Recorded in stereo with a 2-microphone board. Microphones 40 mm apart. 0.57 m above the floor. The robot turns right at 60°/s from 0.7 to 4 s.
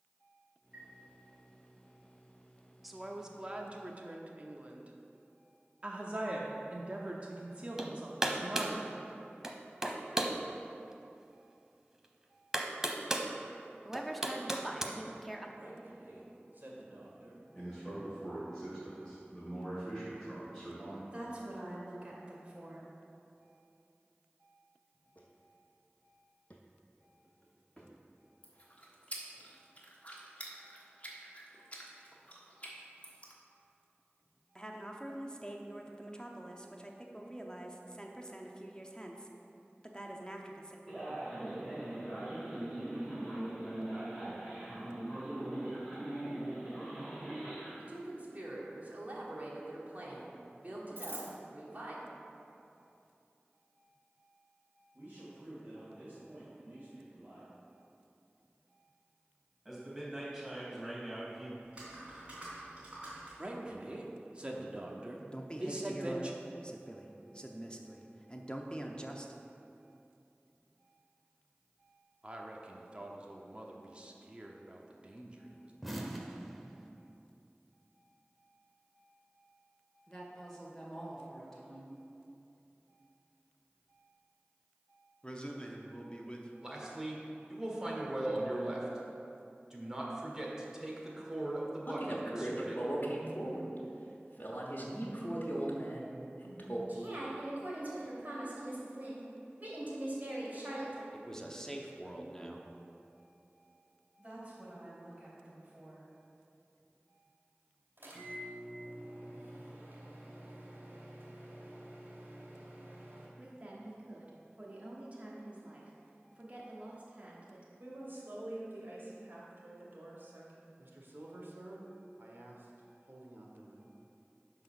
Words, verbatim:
So I was glad to return to England. Ahaziah endeavored to conceal himself from Samaria. Whoever started the fire didn't care up there, said the doctor. In the struggle for existence, the more efficient tribes survive. That's what I look at them for. I have an offer of an estate north of the metropolis, which I think will realize cent per cent a few years hence. But that is an afterconsideration. As the midnight chimes rang out, he... Frankly, said the doctor, don't be hasty, adventure... said Billy, submissively, and don't be unjust. I reckon he thought his old mother would be scared about the danger he was in. That puzzled them all for a time. Resilient will be with you. Lastly, you will find a well on your left. Do not forget to take the cord of the bucket. The Apollo came forward, fell on his knee before the old man, and told him. She had, in accordance with her promise to Miss Flynn, written to Miss Mary of Charlotte. It was a safe world now. That's what I look at them for. With them he could, for the only time in his life, forget the lost hand that... We went slowly up the icy path. Mister Silver, sir? I asked, holding out the room.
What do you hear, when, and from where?
0.7 s a chime: 25° right (ahead or behind), 1.6 m; by 0.9 s 20° right (ahead or behind), 1.6 m
2.8 s a woman speaking: straight behind, 0.8 m; by 4.9 s 110° right, 0.8 m
5.8 s a woman speaking: 30° right (ahead or behind), 0.7 m
7.8 s hammering: 15° right (ahead or behind), 0.7 m
13.8 s a woman speaking: 5° left (ahead or behind), 0.6 m
15.6 s a man speaking: 50° right (ahead or behind), 2.0 m
17.5 s a man speaking: 5° left (ahead or behind), 3 m
21.1 s a woman speaking: 25° right (ahead or behind), 2.0 m
25.1 s footsteps: 35° left (ahead or behind), 1.3 m; by 29.4 s centre (ahead or behind), 4.5 m
28.4 s chewing: 35° left (ahead or behind), 1.3 m
34.5 s a woman speaking: 20° left (ahead or behind), 0.7 m
40.9 s a man speaking: 5° left (ahead or behind), 2.5 m
47.8 s a woman speaking: 35° right (ahead or behind), 1.7 m
51.0 s a dropped coin: 60° right (ahead or behind), 1.6 m
54.9 s a man speaking: 35° right (ahead or behind), 3 m
59.6 s a man speaking: 5° right (ahead or behind), 3 m
61.6 s typing on a keyboard: 30° right (ahead or behind), 3 m
63.4 s a man speaking: 25° right (ahead or behind), 0.9 m
65.3 s a man speaking: 25° left (ahead or behind), 0.7 m
72.2 s a man speaking: 25° right (ahead or behind), 0.9 m
75.8 s an explosion: 5° left (ahead or behind), 0.9 m
80.1 s a woman speaking: 10° left (ahead or behind), 1.5 m
85.2 s a man speaking: 25° left (ahead or behind), 0.8 m
86.6 s a man speaking: 15° right (ahead or behind), 1.6 m
91.9 s a man speaking: 45° left (ahead or behind), 1.3 m
96.9 s a woman speaking: 40° right (ahead or behind), 2.5 m
101.1 s a man speaking: 15° left (ahead or behind), 0.7 m
104.2 s a woman speaking: 30° right (ahead or behind), 3 m
108.0 s a microwave: 60° right (ahead or behind), 2.5 m
113.4 s a woman speaking: 35° right (ahead or behind), 1.1 m
117.8 s a woman speaking: 55° right (ahead or behind), 2.5 m
120.8 s a man speaking: 60° right (ahead or behind), 1.4 m